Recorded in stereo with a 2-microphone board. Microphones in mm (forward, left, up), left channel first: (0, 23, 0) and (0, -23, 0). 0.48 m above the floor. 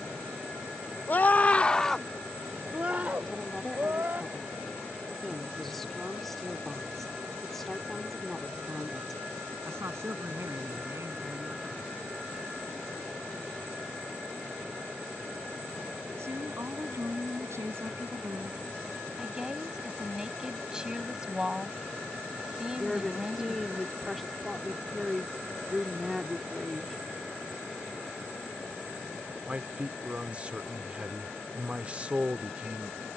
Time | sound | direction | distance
1.1 | a scream | 40° left (ahead or behind) | ?
3.2 | a woman speaking | 5° left (ahead or behind) | ?
9.7 | a man speaking | 75° right (ahead or behind) | ?
16.2 | a woman speaking | 70° right (ahead or behind) | ?
19.2 | a woman speaking | 15° right (ahead or behind) | ?
22.8 | a woman speaking | 5° left (ahead or behind) | ?
29.5 | a man speaking | 25° right (ahead or behind) | ?